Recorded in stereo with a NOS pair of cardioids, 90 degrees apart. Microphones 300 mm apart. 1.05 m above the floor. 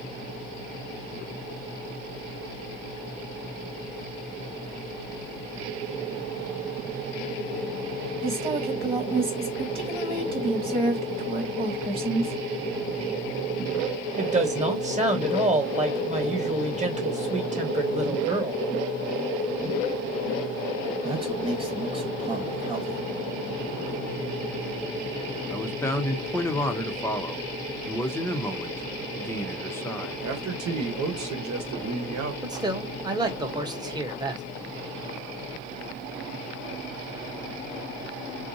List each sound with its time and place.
8.2 s a woman speaking: 20° right, 1.4 m
14.2 s a woman speaking: 25° right, 1.3 m
21.0 s a man speaking: 15° right, 1.4 m
25.5 s a man speaking: 10° left, 0.7 m
30.2 s a man speaking: 65° right, 1.1 m
32.4 s a man speaking: 15° right, 1.0 m